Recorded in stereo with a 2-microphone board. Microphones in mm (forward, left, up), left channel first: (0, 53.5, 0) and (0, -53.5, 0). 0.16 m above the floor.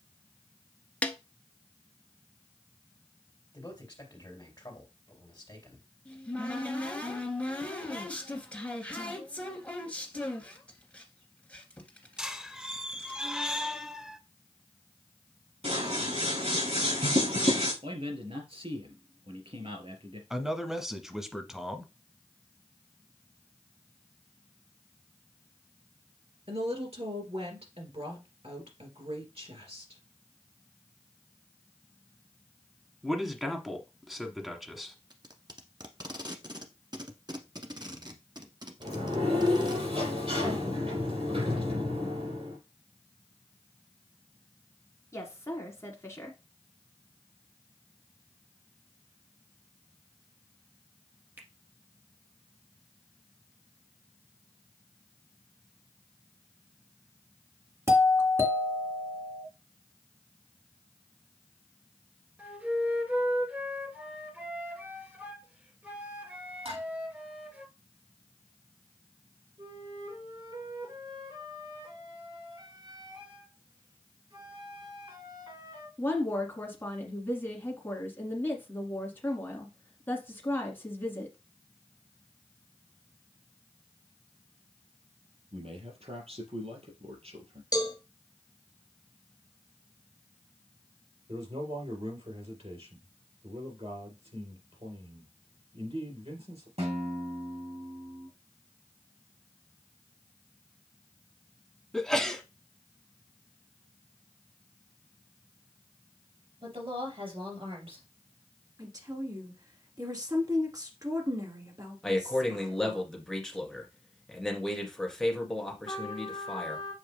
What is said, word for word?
They both expected her to make trouble, but were mistaken. Meine Mama, Stifthalter. Heizung und Stift. Oinven did not see him when he came out after dinner. Another message, whispered Tom. And the little toad went and brought out a great chest. What is Dapple? Said the Duchess. Yes, sir, said Fisher. One war correspondent who visited headquarters in the midst of the war's turmoil thus describes his visit. We may have traps if we like it, Lord Chiltern. There was no longer room for hesitation. The will of God seemed plain. Indeed, Vincent's... But the law has long arms. I tell you, there was something extraordinary about this. I accordingly leveled the breech loader, and then waited for a favorable opportunity to fire.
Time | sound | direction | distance
1.0 | a snare drum | 15° left (ahead or behind) | 0.7 m
3.5 | a man speaking | 30° left (ahead or behind) | 2.5 m
6.0 | a cupboard door | 10° left (ahead or behind) | 2 m
12.2 | a squeak | 5° right (ahead or behind) | 0.6 m
15.6 | scissors | 85° right | 4.5 m
17.8 | a man speaking | 60° right (ahead or behind) | 3 m
20.3 | a man speaking | 5° right (ahead or behind) | 1.0 m
26.5 | a woman speaking | 65° right (ahead or behind) | 2.5 m
33.0 | a man speaking | centre (ahead or behind) | 1.4 m
35.1 | tape being pulled | 40° right (ahead or behind) | 1.0 m
38.8 | a sliding door | 65° right (ahead or behind) | 4 m
45.1 | a woman speaking | 25° left (ahead or behind) | 1.5 m
51.4 | a finger snap | 15° right (ahead or behind) | 1.4 m
57.9 | a doorbell | 25° right (ahead or behind) | 2 m
62.4 | a flute | 15° right (ahead or behind) | 1.9 m
66.7 | dishes clattering | 70° right (ahead or behind) | 3.5 m
69.6 | a flute | 50° right (ahead or behind) | 2.5 m
76.0 | a woman speaking | 20° left (ahead or behind) | 1.8 m
85.5 | a man speaking | 70° right (ahead or behind) | 4 m
87.7 | a cowbell | 35° left (ahead or behind) | 2.5 m
91.3 | a man speaking | 65° right (ahead or behind) | 4 m
96.8 | a guitar | 80° right | 2 m
101.9 | a sneeze | 5° left (ahead or behind) | 1.1 m
106.6 | a woman speaking | 60° right (ahead or behind) | 3 m
108.8 | a woman speaking | 35° right (ahead or behind) | 1.9 m
112.0 | a man speaking | 5° left (ahead or behind) | 1.9 m
115.9 | a trumpet | 45° left (ahead or behind) | 1.2 m